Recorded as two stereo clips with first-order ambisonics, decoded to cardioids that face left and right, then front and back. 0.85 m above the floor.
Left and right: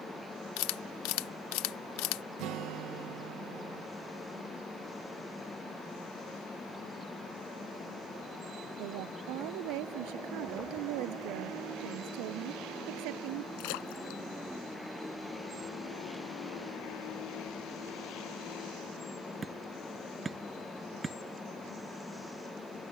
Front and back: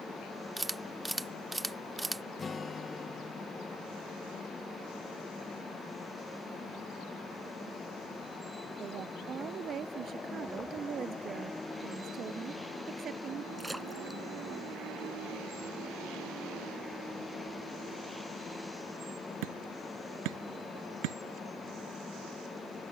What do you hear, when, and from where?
0.6 s a camera shutter: 100° left
2.4 s a guitar: 70° right
8.8 s a woman speaking: 120° right
13.6 s a splash: 95° left
19.4 s hammering: 165° right